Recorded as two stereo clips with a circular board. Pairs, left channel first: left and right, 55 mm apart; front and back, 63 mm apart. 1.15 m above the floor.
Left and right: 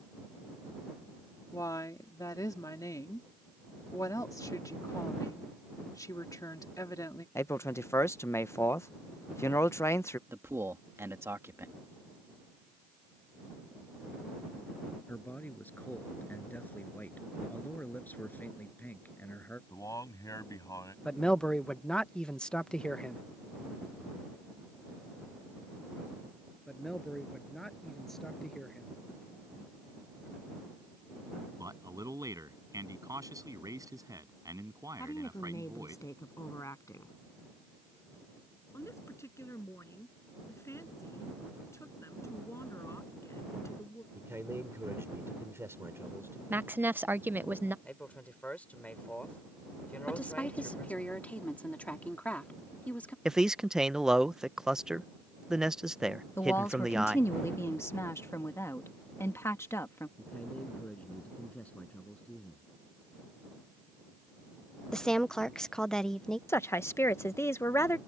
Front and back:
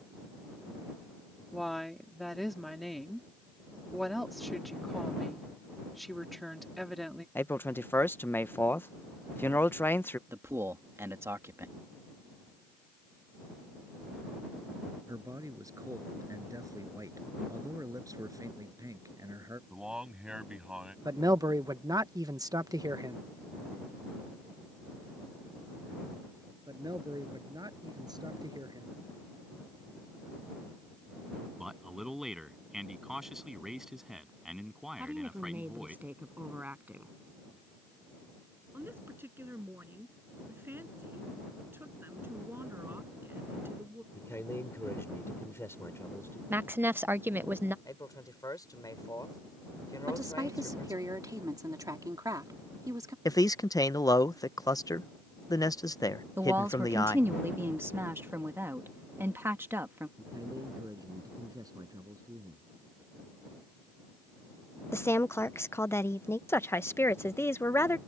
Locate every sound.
1.5 s a woman speaking: 90° left
7.3 s a man speaking: 55° left
10.3 s a man speaking: 130° right
15.1 s a man speaking: 145° left
19.7 s a man speaking: 105° left
21.1 s a man speaking: 160° left
26.7 s a man speaking: 175° left
31.6 s a man speaking: 95° right
35.0 s a woman speaking: 115° left
38.7 s a woman speaking: 125° left
44.1 s a man speaking: 50° right
46.5 s a woman speaking: 130° right
47.9 s a man speaking: 25° left
50.1 s a woman speaking: 155° left
53.2 s a man speaking: 15° right
56.4 s a woman speaking: 125° left
60.2 s a man speaking: 155° left
64.9 s a woman speaking: 15° left
66.5 s a woman speaking: 50° left